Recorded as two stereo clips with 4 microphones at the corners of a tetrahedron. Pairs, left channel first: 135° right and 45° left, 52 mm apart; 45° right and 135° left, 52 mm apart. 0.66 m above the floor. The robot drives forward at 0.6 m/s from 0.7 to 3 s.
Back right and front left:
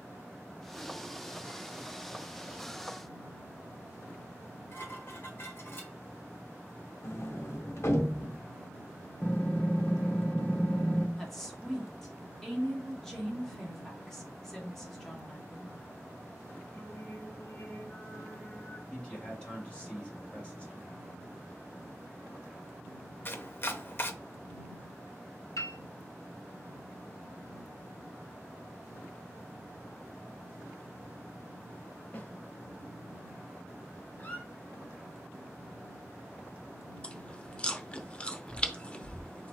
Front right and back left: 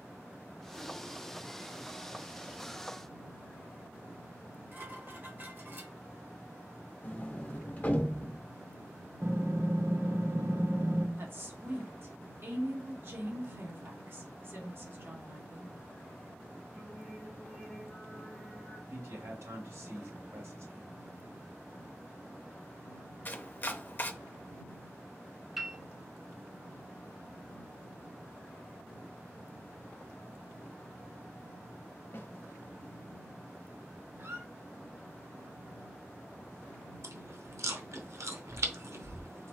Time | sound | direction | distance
4.7 | dishes clattering | straight behind | 1.7 m
7.0 | a sliding door | 105° right | 0.7 m
9.2 | typing on a keyboard | 160° left | 0.8 m
11.2 | a woman speaking | 145° left | 1.7 m
16.7 | singing | 130° right | 1.5 m
18.9 | a man speaking | 155° left | 3 m
23.2 | chopping | 95° right | 0.5 m
25.6 | a piano | 140° right | 0.9 m
32.1 | a snare drum | 80° right | 1.0 m
34.2 | a squeak | 170° left | 1.7 m
37.0 | chewing | 155° left | 0.7 m